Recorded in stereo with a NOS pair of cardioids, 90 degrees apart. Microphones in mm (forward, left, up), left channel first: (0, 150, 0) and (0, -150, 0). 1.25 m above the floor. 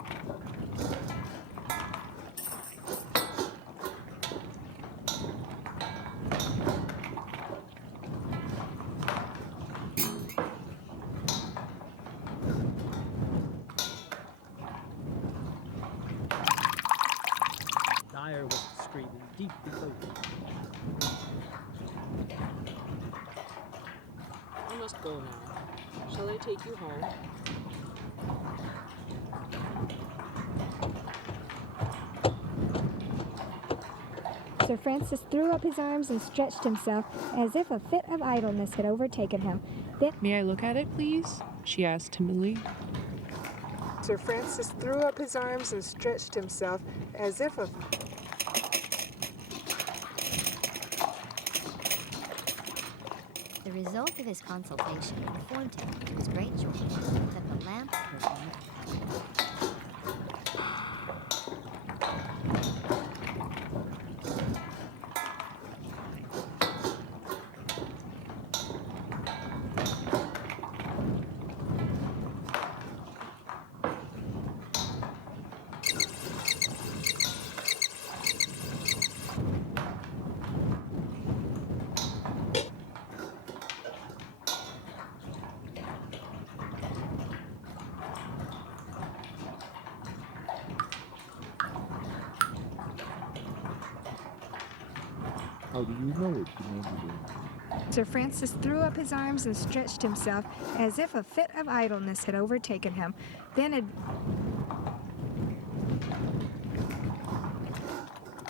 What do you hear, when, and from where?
2.4 s keys jangling: 15° left
10.0 s a clunk: 30° right
16.4 s dripping: 70° left
18.1 s a man speaking: 50° left
24.7 s a woman speaking: 15° right
30.8 s running footsteps: 20° left
34.6 s a woman speaking: 15° right
40.2 s a woman speaking: 25° right
44.0 s a woman speaking: 10° left
47.9 s a dropped coin: 30° right
53.6 s a woman speaking: 70° right
60.6 s a gunshot: 15° left
75.8 s an alarm: 65° left
82.5 s a microwave: 25° left
83.8 s a cowbell: 70° right
90.8 s dripping: 45° right
95.7 s a man speaking: 20° right
97.9 s a woman speaking: 50° left